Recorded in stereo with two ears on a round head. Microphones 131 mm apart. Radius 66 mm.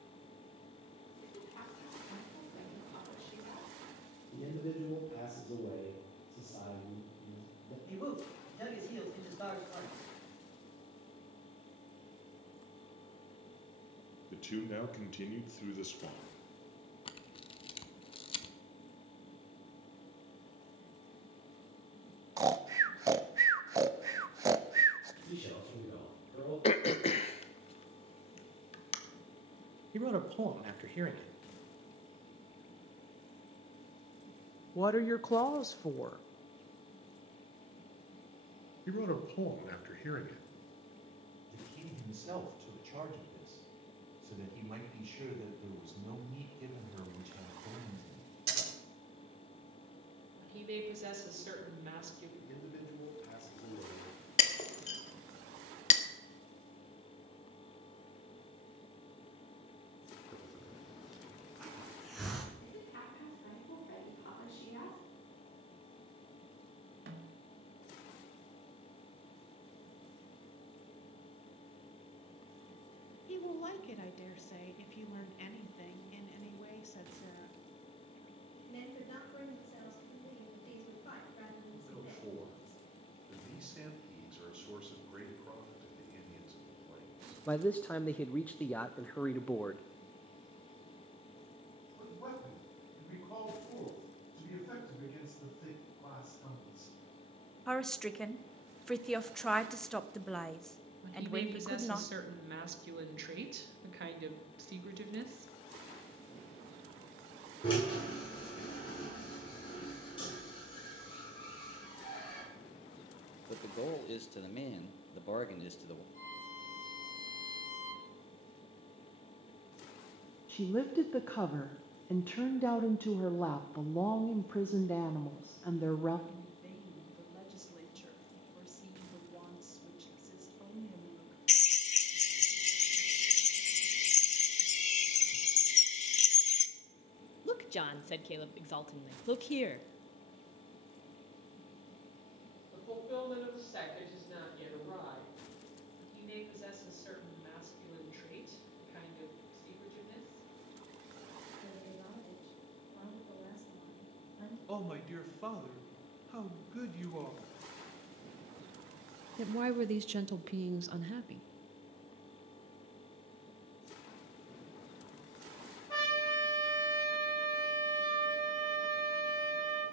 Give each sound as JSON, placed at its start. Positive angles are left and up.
{"t": 1.2, "sound": "a woman speaking", "side_deg": 30, "distance_m": 5.5}
{"t": 4.3, "sound": "a man speaking", "side_deg": 45, "distance_m": 4.0}
{"t": 7.8, "sound": "a man speaking", "side_deg": 15, "distance_m": 8.5}
{"t": 14.3, "sound": "a man speaking", "side_deg": 50, "distance_m": 1.6}
{"t": 17.1, "sound": "a camera shutter", "side_deg": 35, "distance_m": 0.7}
{"t": 22.4, "sound": "snoring", "side_deg": -20, "distance_m": 0.5}
{"t": 25.2, "sound": "a man speaking", "side_deg": 70, "distance_m": 6.5}
{"t": 26.6, "sound": "throat clearing", "side_deg": 40, "distance_m": 0.9}
{"t": 29.9, "sound": "a man speaking", "side_deg": -45, "distance_m": 1.4}
{"t": 34.8, "sound": "a woman speaking", "side_deg": 20, "distance_m": 0.6}
{"t": 38.9, "sound": "a man speaking", "side_deg": 75, "distance_m": 1.6}
{"t": 41.5, "sound": "a man speaking", "side_deg": -40, "distance_m": 5.0}
{"t": 48.5, "sound": "scissors", "side_deg": -70, "distance_m": 4.0}
{"t": 50.4, "sound": "a woman speaking", "side_deg": -45, "distance_m": 5.0}
{"t": 52.4, "sound": "a man speaking", "side_deg": 80, "distance_m": 3.5}
{"t": 54.4, "sound": "breaking glass", "side_deg": 50, "distance_m": 1.2}
{"t": 60.3, "sound": "a hiss", "side_deg": 0, "distance_m": 3.0}
{"t": 62.6, "sound": "a woman speaking", "side_deg": 80, "distance_m": 4.0}
{"t": 67.1, "sound": "a snare drum", "side_deg": -75, "distance_m": 2.5}
{"t": 73.3, "sound": "a woman speaking", "side_deg": 50, "distance_m": 1.3}
{"t": 78.7, "sound": "a woman speaking", "side_deg": 40, "distance_m": 9.5}
{"t": 81.7, "sound": "a man speaking", "side_deg": -5, "distance_m": 4.5}
{"t": 87.5, "sound": "a man speaking", "side_deg": 10, "distance_m": 0.5}
{"t": 92.0, "sound": "a man speaking", "side_deg": 20, "distance_m": 9.0}
{"t": 97.7, "sound": "a woman speaking", "side_deg": 0, "distance_m": 1.0}
{"t": 101.0, "sound": "a woman speaking", "side_deg": -75, "distance_m": 2.0}
{"t": 107.6, "sound": "a drill", "side_deg": 35, "distance_m": 7.0}
{"t": 113.5, "sound": "a man speaking", "side_deg": 40, "distance_m": 0.9}
{"t": 116.1, "sound": "a violin", "side_deg": 60, "distance_m": 8.0}
{"t": 120.5, "sound": "a woman speaking", "side_deg": 15, "distance_m": 0.9}
{"t": 126.3, "sound": "a woman speaking", "side_deg": -5, "distance_m": 3.0}
{"t": 131.5, "sound": "a drill", "side_deg": 50, "distance_m": 0.7}
{"t": 137.4, "sound": "a woman speaking", "side_deg": 45, "distance_m": 0.6}
{"t": 142.7, "sound": "a woman speaking", "side_deg": 35, "distance_m": 6.5}
{"t": 146.0, "sound": "a woman speaking", "side_deg": 15, "distance_m": 8.0}
{"t": 151.6, "sound": "a woman speaking", "side_deg": 55, "distance_m": 6.0}
{"t": 154.7, "sound": "a man speaking", "side_deg": -5, "distance_m": 2.5}
{"t": 159.4, "sound": "a woman speaking", "side_deg": -50, "distance_m": 0.7}
{"t": 165.9, "sound": "a trumpet", "side_deg": 30, "distance_m": 7.5}